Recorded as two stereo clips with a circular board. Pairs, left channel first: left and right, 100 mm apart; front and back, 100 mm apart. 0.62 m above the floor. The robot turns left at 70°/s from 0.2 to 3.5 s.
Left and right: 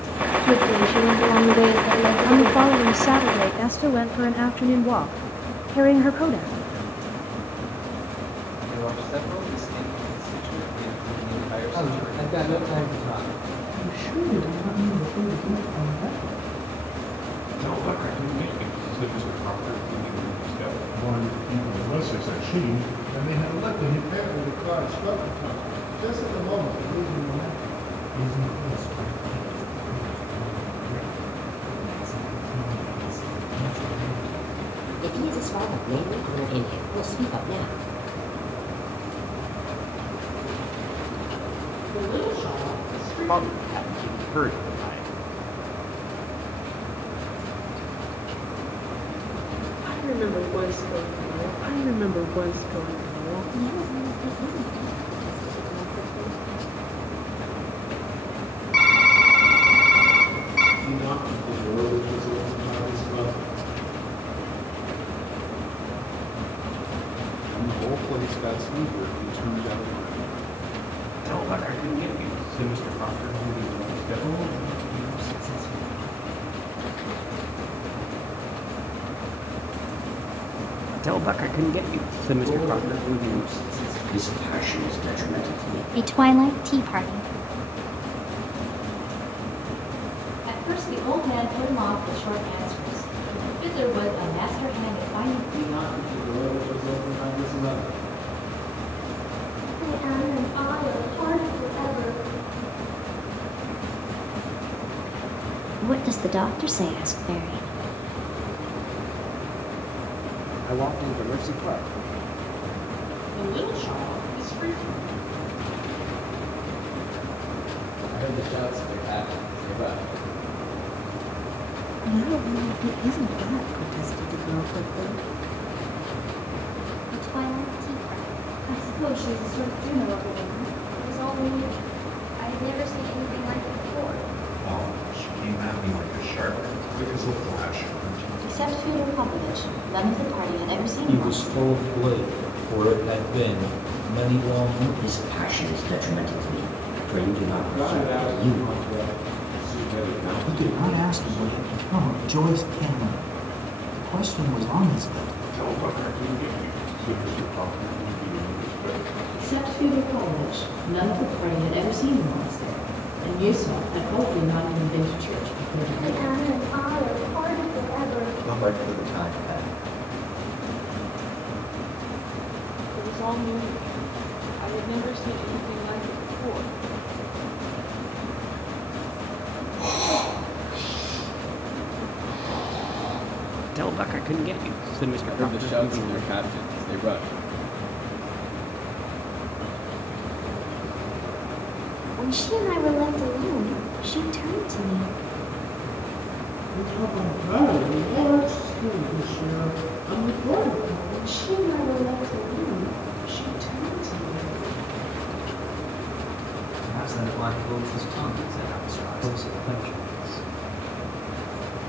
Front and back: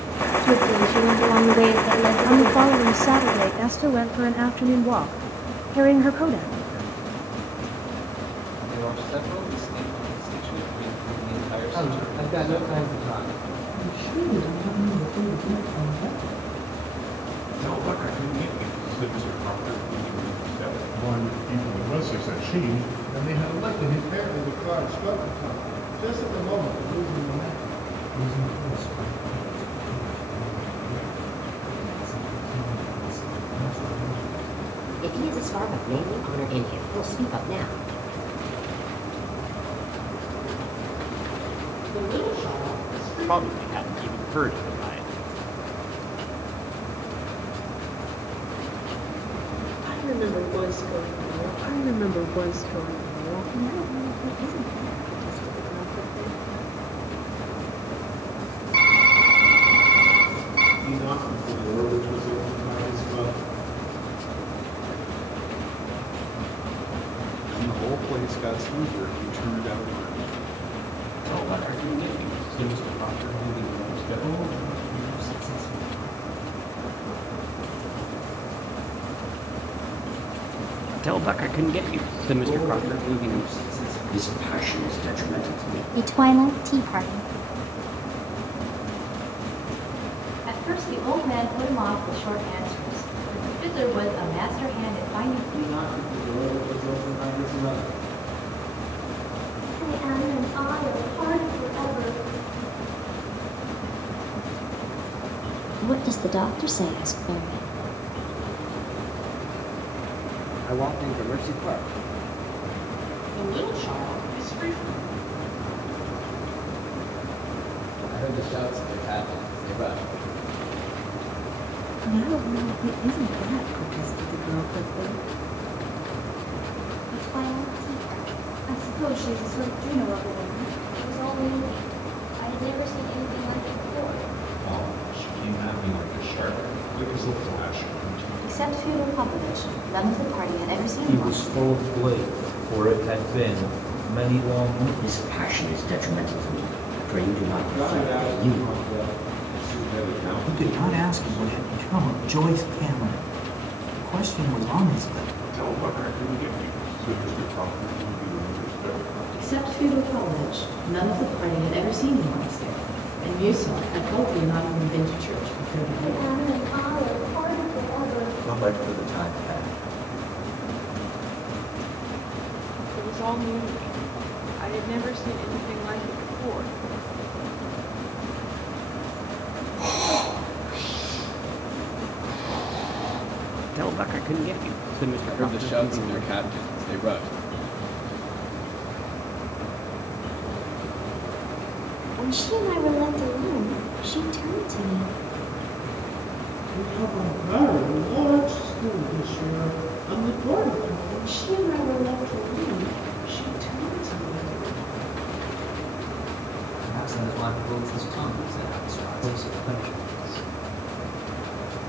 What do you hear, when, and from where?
0.4 s a woman speaking: 160° right, 0.9 m; by 2.7 s 40° left, 0.9 m
2.3 s a woman speaking: 135° right, 0.6 m; by 6.9 s 140° left, 0.6 m
8.7 s a man speaking: 150° left, 3 m
11.7 s a man speaking: 120° left, 2.5 m
13.8 s a woman speaking: 10° left, 3.5 m
17.5 s a man speaking: 130° left, 4 m
20.9 s a man speaking: 85° left, 3 m
24.1 s a man speaking: 135° left, 7.5 m
28.1 s a man speaking: 20° left, 4 m
35.0 s a woman speaking: 105° left, 2.5 m
41.9 s a woman speaking: 130° left, 6.5 m
43.3 s a man speaking: 110° left, 0.8 m
49.8 s a woman speaking: 165° left, 3 m
51.6 s a woman speaking: 35° right, 0.6 m
53.5 s a woman speaking: 125° left, 1.2 m
58.7 s typing on a keyboard: straight behind, 2 m
60.8 s a man speaking: 115° left, 7.5 m
67.5 s a man speaking: 85° left, 1.7 m
71.1 s a man speaking: 35° left, 3.5 m
74.2 s a man speaking: 110° left, 5.5 m
80.9 s a man speaking: 115° right, 0.6 m
82.4 s a man speaking: 120° left, 6.5 m
84.1 s a man speaking: 90° left, 6 m
86.0 s a woman speaking: 165° right, 0.7 m
90.5 s a woman speaking: 105° left, 5 m
95.5 s a man speaking: 130° left, 5 m
99.8 s a woman speaking: 100° left, 8 m
105.8 s a woman speaking: 15° right, 1.2 m
110.7 s a man speaking: 65° left, 1.4 m
113.4 s a woman speaking: 95° left, 4.5 m
118.1 s a man speaking: 80° left, 3.5 m
122.0 s a woman speaking: 125° left, 1.1 m
127.1 s a woman speaking: 65° left, 6 m
128.7 s a woman speaking: 95° left, 1.9 m
131.0 s a woman speaking: 35° left, 4.5 m
134.6 s a man speaking: 30° left, 5 m
138.4 s a woman speaking: 130° right, 2.5 m
141.1 s a man speaking: 110° left, 2.5 m
145.0 s a man speaking: 110° left, 6 m
147.6 s a man speaking: 130° left, 5 m
150.5 s a man speaking: 120° right, 2 m
155.4 s a man speaking: 125° left, 5 m
159.3 s a woman speaking: 100° left, 8 m
165.9 s a woman speaking: 40° left, 3 m
168.4 s a man speaking: 60° left, 3 m
173.0 s a woman speaking: 100° left, 1.8 m
179.8 s breathing: 90° left, 4.5 m
183.7 s a man speaking: 175° right, 0.5 m
185.3 s a man speaking: 105° right, 0.8 m
192.2 s a woman speaking: 170° left, 2 m
196.7 s a woman speaking: 140° left, 6 m
201.1 s a woman speaking: 105° left, 9.5 m
206.9 s a man speaking: 60° left, 4.5 m
209.2 s a man speaking: 135° left, 3 m